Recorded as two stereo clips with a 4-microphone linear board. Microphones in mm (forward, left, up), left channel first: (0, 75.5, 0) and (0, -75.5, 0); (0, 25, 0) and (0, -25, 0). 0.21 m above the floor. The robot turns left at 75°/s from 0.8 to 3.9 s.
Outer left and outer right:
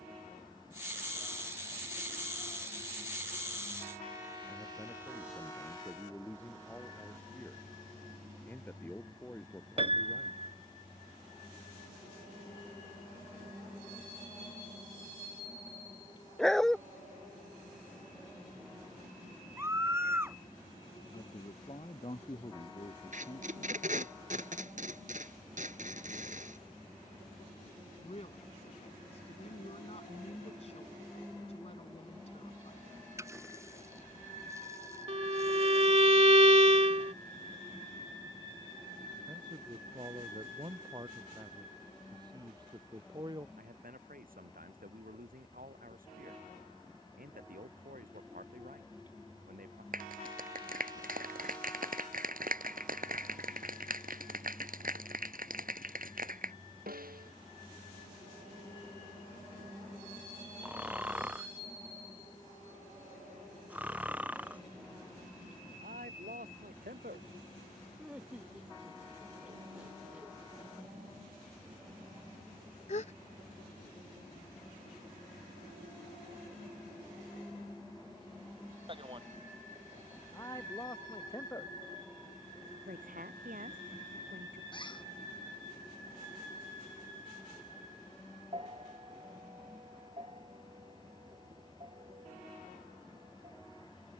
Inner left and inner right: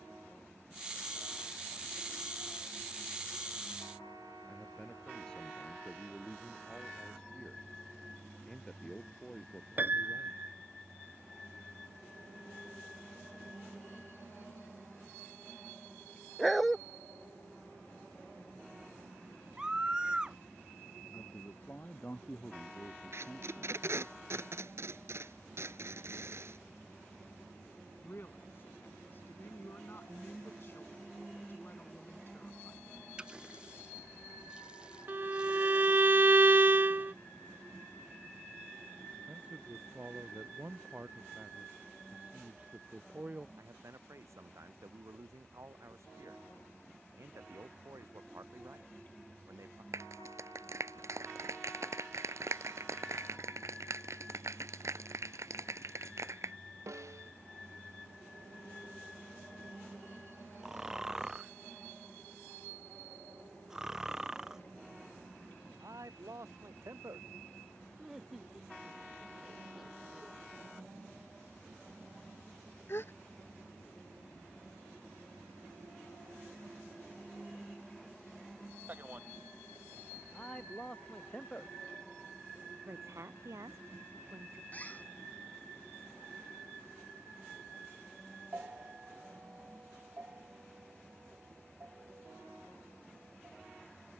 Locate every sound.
4.5 s a man speaking: 15° left (ahead or behind)
9.8 s a piano: 45° right (ahead or behind)
16.4 s a dog barking: 5° left (ahead or behind)
19.6 s a scream: 15° right (ahead or behind)
21.1 s a man speaking: 40° left (ahead or behind)
23.1 s tape being pulled: 60° right (ahead or behind)
28.0 s a woman speaking: 45° left (ahead or behind)
33.2 s a running tap: 20° right (ahead or behind)
35.1 s a violin: 45° right (ahead or behind)
39.3 s a man speaking: 25° right (ahead or behind)
43.6 s a man speaking: 70° right (ahead or behind)
49.9 s a clap: 70° right (ahead or behind)
56.9 s a snare drum: 75° right (ahead or behind)
60.6 s snoring: 10° right (ahead or behind)
65.8 s a man speaking: 75° right (ahead or behind)
68.0 s laughter: 10° right (ahead or behind)
72.9 s a gasp: 55° left (ahead or behind)
78.9 s a man speaking: 35° right (ahead or behind)
80.3 s a man speaking: 20° left (ahead or behind)
82.9 s a woman speaking: 65° right (ahead or behind)
84.7 s a bird: 35° left (ahead or behind)
88.5 s a bell: 40° right (ahead or behind)